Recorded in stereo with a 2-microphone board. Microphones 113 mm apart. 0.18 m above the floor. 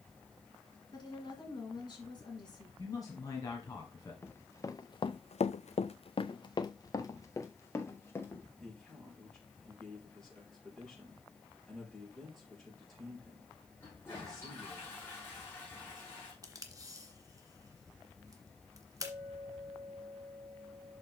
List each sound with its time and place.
0.9 s a woman speaking: 40° left (ahead or behind), 2 m
2.8 s a man speaking: 30° left (ahead or behind), 2.0 m
4.2 s running footsteps: 20° left (ahead or behind), 1.1 m
8.6 s a man speaking: 5° left (ahead or behind), 4.5 m
13.8 s a toilet flushing: 20° left (ahead or behind), 5.5 m
16.4 s tape being pulled: 30° right (ahead or behind), 1.4 m
19.0 s a clink: 30° right (ahead or behind), 3.5 m